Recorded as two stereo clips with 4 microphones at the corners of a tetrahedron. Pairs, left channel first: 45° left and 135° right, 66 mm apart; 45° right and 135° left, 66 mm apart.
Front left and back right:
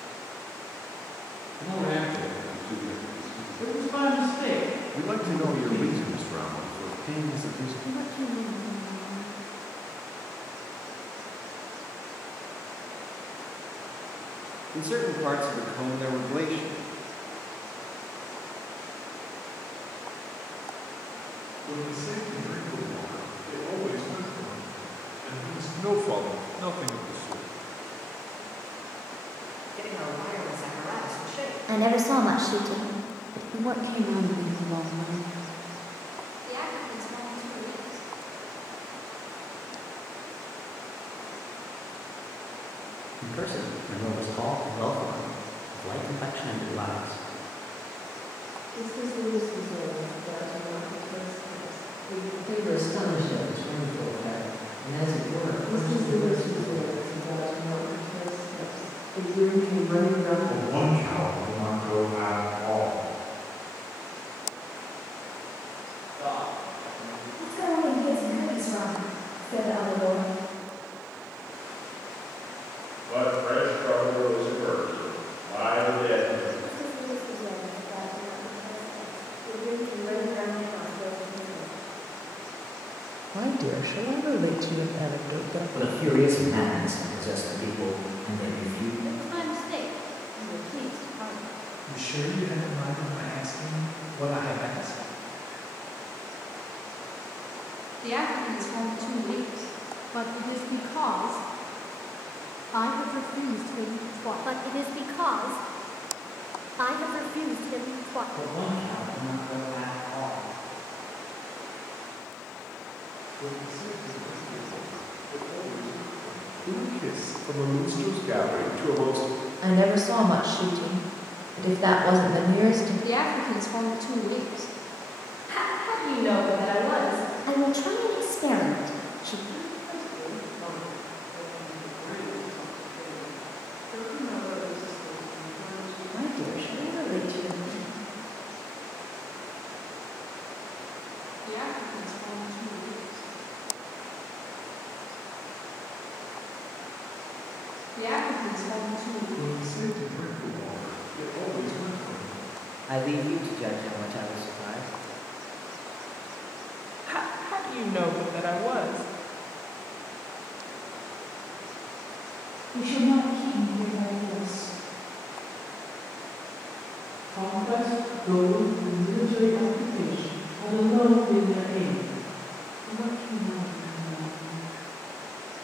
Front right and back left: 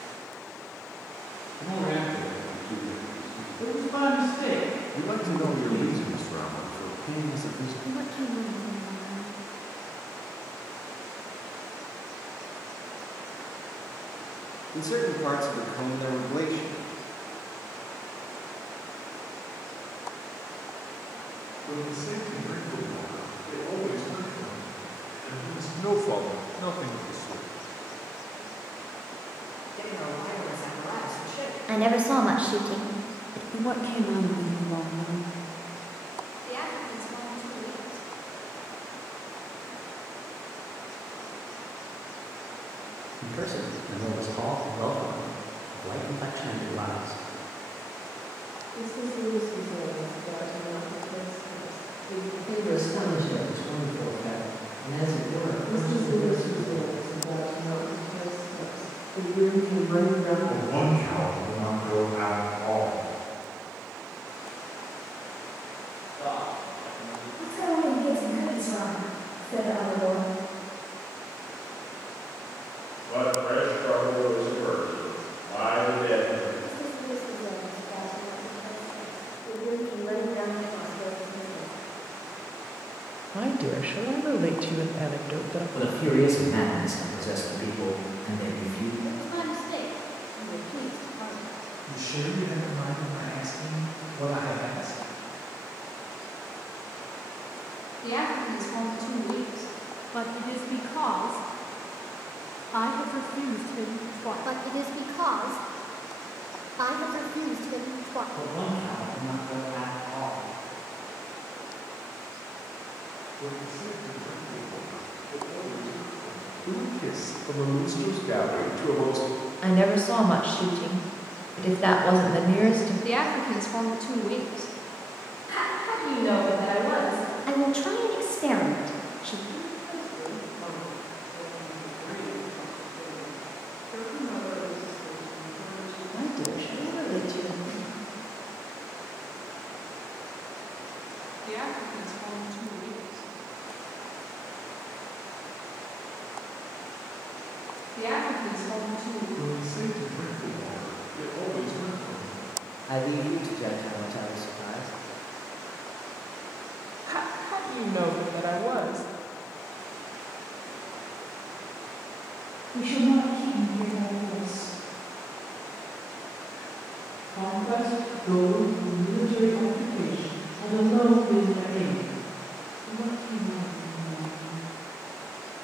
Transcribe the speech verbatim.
No answer. It was by mistake. We'd like to know your reasons, Rama, for obtaining this certificate. What do you mean? In certain parts of the cone there were glaciers. When it's safe to drink the water, they always went from it. And there was no falling, nothing of the sort. I never saw much shooting. What came out of the water? The Africans volunteered. In person, Monroe was tall and well-formed, with light complexion and blue eyes. This is the reason for us that I want to place this. They were astonished at this wonderful effect, and as it were, this is the reason for us that I want to place this. The European running around. One cow will not go at all. What's going on here? It's wrong, said Alvaro. But fresh trouble is worse. Why the dead? My dear, shall I relate to you an anecdote that the furious madness that possessed the people and they refused them? It was my mistake. You were pleased to pardon. You sure you didn't mind my asking what I have asked? The Africans home two weeks, but it is because I have refused him twice. But it is because I have refused him twice. But one child will not go at all. When you said to the people, who would kiss from a minstrel's gallery to a most... I never saw much shooting, but if that wasn't the nearest... The Africans home two weeks. How, how do you know that I was? I will try an experiment. My dear, shall I relate to you? The Africans home two weeks. The Africans home two weeks. When we say to drink the water, it always went from it. I leave you to judge how much I was surprised. How, how do you know that I was? We should not keep you here like this. Conquest, gold, and military occupation are alone in their aim. What can you know?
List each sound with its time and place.
1.6 s a man speaking: 45° right, 1.3 m
3.6 s a woman speaking: 15° right, 1.2 m
4.9 s a man speaking: 65° right, 0.7 m
7.8 s a woman speaking: 45° left, 0.8 m
14.7 s a man speaking: 65° right, 0.8 m
21.7 s a man speaking: 55° right, 2.5 m
25.8 s a man speaking: 80° right, 0.5 m
29.8 s a man speaking: 55° right, 1.2 m
31.7 s a woman speaking: 160° right, 0.5 m
33.5 s a woman speaking: 95° right, 0.6 m
36.5 s a woman speaking: 105° right, 0.9 m
43.2 s a man speaking: 100° left, 0.8 m
48.8 s a woman speaking: 35° right, 1.5 m
52.4 s a woman speaking: 10° right, 1.7 m
55.7 s a woman speaking: 35° right, 1.4 m
60.5 s a man speaking: 45° right, 2.5 m
66.1 s a man speaking: 85° right, 2.0 m
67.4 s a woman speaking: 35° left, 2.5 m
73.1 s a man speaking: 65° right, 1.8 m
76.6 s a woman speaking: 70° right, 1.3 m
83.3 s a woman speaking: 160° right, 0.5 m
85.7 s a man speaking: 85° right, 1.4 m
89.0 s a woman speaking: 55° right, 0.9 m
91.9 s a man speaking: 105° left, 1.1 m
98.0 s a woman speaking: 55° right, 1.0 m
100.1 s a woman speaking: 10° left, 0.6 m
104.5 s a woman speaking: 165° left, 0.5 m
108.4 s a man speaking: 25° left, 1.2 m
113.4 s a man speaking: 20° left, 1.5 m
116.7 s a man speaking: 70° right, 1.1 m
119.6 s a woman speaking: 115° right, 0.8 m
123.0 s a woman speaking: 30° left, 0.7 m
125.5 s a woman speaking: 25° right, 2 m
127.5 s a woman speaking: 30° left, 0.7 m
129.5 s a woman speaking: 15° left, 1.6 m
136.1 s a woman speaking: 75° right, 1.0 m
137.7 s a snare drum: 75° left, 2.5 m
141.4 s a woman speaking: 50° left, 1.1 m
148.0 s a woman speaking: 20° left, 2.5 m
149.4 s a man speaking: 60° left, 1.2 m
152.9 s a man speaking: 65° right, 0.7 m
157.1 s a woman speaking: 160° left, 0.6 m
162.7 s a woman speaking: 20° left, 1.1 m
167.3 s a woman speaking: 70° right, 1.7 m
172.9 s a woman speaking: 105° left, 1.0 m